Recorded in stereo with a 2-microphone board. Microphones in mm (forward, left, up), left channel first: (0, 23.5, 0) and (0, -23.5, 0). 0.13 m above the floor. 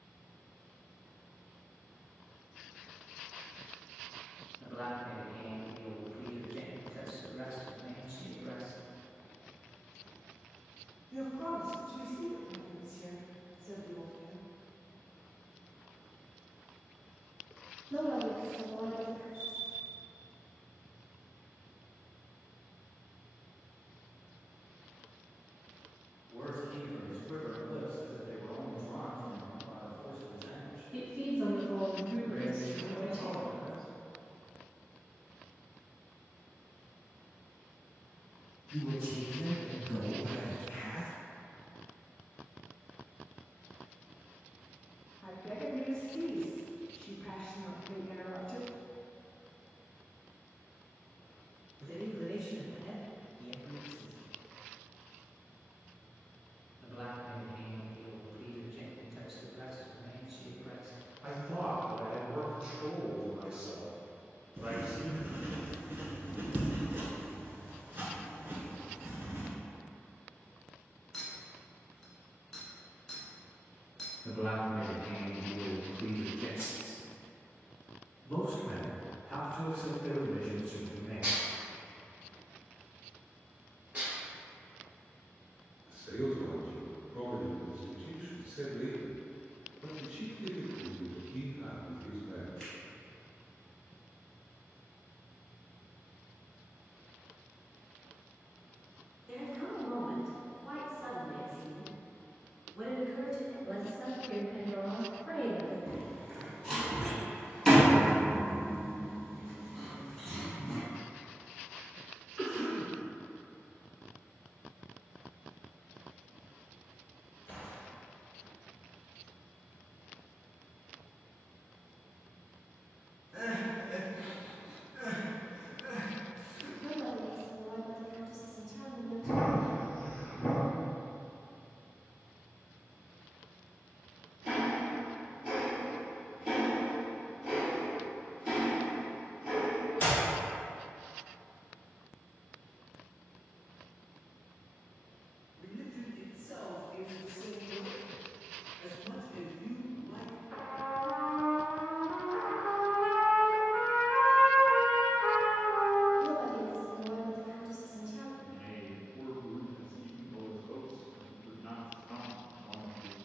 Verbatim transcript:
Relax and you'll feel gently touch the rest of my chin breast. "You have promised to receive it, my good monsieur," said the old man. "No one makes so wonderful kisses." Words came from his quivering lips as if they were only drawn from him out of forceful anguish. "It feeds on the fallen fruit and is extremely tolerant." "You will take them and go without a path?" "I beg of you to cease," she passionately interrupted. "With an inclination of the head, the Emperor dismisses you." The black-haired hand healed pleader gently touched the rest of my itchy breast. "I thought that I had more control over myself, but I seem to The black-haired hand healed pleader gently. "Most men have to accept their religion certain man." "A sales manager of a prominent institution said later that the chief difficulty that he had with his men There had come a moment, quite suddenly it seemed, when it occurred to Nicholas, Prince Pendragon, pray let us Nobody makes so wonderful courtesies in time of mental agony." "Religion itself is the same way. As much as you like Nobody makes so wonderful courtesies in time. Nay, the poor brute has eaten all his oats, and he could not stomach one of his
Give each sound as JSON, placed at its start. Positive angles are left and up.
{"t": 4.6, "sound": "a man speaking", "side_deg": -15, "distance_m": 1.6}
{"t": 11.1, "sound": "a woman speaking", "side_deg": 10, "distance_m": 1.7}
{"t": 17.9, "sound": "a woman speaking", "side_deg": -5, "distance_m": 2.0}
{"t": 19.3, "sound": "a bell", "side_deg": -35, "distance_m": 1.0}
{"t": 26.3, "sound": "a man speaking", "side_deg": -20, "distance_m": 1.9}
{"t": 30.9, "sound": "a woman speaking", "side_deg": -25, "distance_m": 1.8}
{"t": 32.3, "sound": "a man speaking", "side_deg": 5, "distance_m": 1.6}
{"t": 38.7, "sound": "a man speaking", "side_deg": 25, "distance_m": 1.6}
{"t": 45.2, "sound": "a woman speaking", "side_deg": 15, "distance_m": 1.0}
{"t": 51.8, "sound": "a man speaking", "side_deg": -10, "distance_m": 1.6}
{"t": 56.8, "sound": "a man speaking", "side_deg": -5, "distance_m": 1.0}
{"t": 61.2, "sound": "a man speaking", "side_deg": -20, "distance_m": 1.1}
{"t": 64.6, "sound": "writing", "side_deg": -45, "distance_m": 0.8}
{"t": 71.1, "sound": "a clink", "side_deg": 10, "distance_m": 0.7}
{"t": 74.2, "sound": "a man speaking", "side_deg": 15, "distance_m": 1.6}
{"t": 76.6, "sound": "a dropped coin", "side_deg": 65, "distance_m": 1.3}
{"t": 78.2, "sound": "a man speaking", "side_deg": 20, "distance_m": 1.4}
{"t": 81.2, "sound": "dishes clattering", "side_deg": -25, "distance_m": 1.7}
{"t": 85.9, "sound": "a man speaking", "side_deg": -20, "distance_m": 1.7}
{"t": 92.6, "sound": "a finger snap", "side_deg": 10, "distance_m": 2.0}
{"t": 99.3, "sound": "a woman speaking", "side_deg": -15, "distance_m": 1.1}
{"t": 103.6, "sound": "a woman speaking", "side_deg": 10, "distance_m": 1.5}
{"t": 105.9, "sound": "a door slam", "side_deg": 5, "distance_m": 2.0}
{"t": 112.4, "sound": "a cough", "side_deg": 10, "distance_m": 1.3}
{"t": 117.5, "sound": "a gunshot", "side_deg": 35, "distance_m": 1.2}
{"t": 123.3, "sound": "crying", "side_deg": -10, "distance_m": 1.3}
{"t": 126.8, "sound": "a woman speaking", "side_deg": 5, "distance_m": 1.1}
{"t": 129.2, "sound": "a crack", "side_deg": 15, "distance_m": 1.1}
{"t": 134.4, "sound": "ticking", "side_deg": -20, "distance_m": 2.0}
{"t": 140.0, "sound": "a clap", "side_deg": 35, "distance_m": 1.2}
{"t": 145.6, "sound": "a man speaking", "side_deg": 10, "distance_m": 1.7}
{"t": 150.5, "sound": "a trumpet", "side_deg": -20, "distance_m": 0.7}
{"t": 156.2, "sound": "a woman speaking", "side_deg": -10, "distance_m": 1.2}
{"t": 158.4, "sound": "a man speaking", "side_deg": 25, "distance_m": 1.1}